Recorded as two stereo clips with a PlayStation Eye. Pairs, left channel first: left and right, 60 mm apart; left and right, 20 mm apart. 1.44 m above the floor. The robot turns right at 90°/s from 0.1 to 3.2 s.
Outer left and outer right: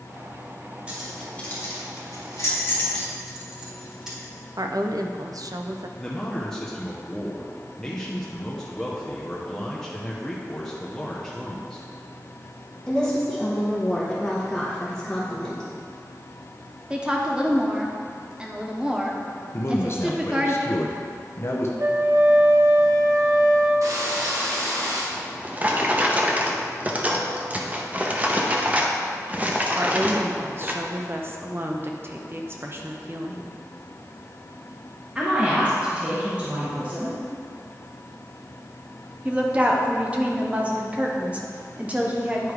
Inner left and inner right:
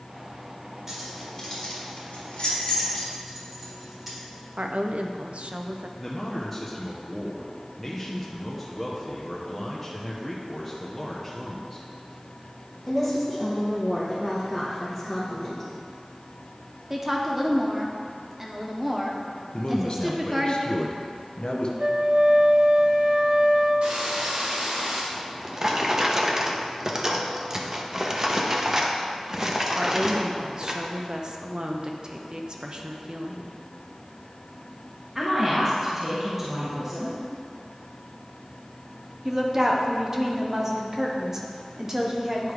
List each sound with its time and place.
0.9 s keys jangling: 20° right (ahead or behind), 1.8 m; by 4.2 s 10° right (ahead or behind), 1.8 m
4.6 s a woman speaking: 80° right, 0.5 m
6.0 s a man speaking: 5° left (ahead or behind), 0.9 m
12.9 s a woman speaking: 10° left (ahead or behind), 1.0 m
16.9 s a woman speaking: 15° right (ahead or behind), 0.9 m
19.5 s a man speaking: 45° left (ahead or behind), 0.7 m
21.8 s a flute: 65° right (ahead or behind), 0.6 m
23.8 s frying: 70° right (ahead or behind), 2.5 m
25.1 s a drawer: 25° right (ahead or behind), 0.7 m
29.8 s a woman speaking: 40° right (ahead or behind), 0.7 m
35.1 s a woman speaking: 20° right (ahead or behind), 1.1 m
39.2 s a woman speaking: 20° right (ahead or behind), 0.9 m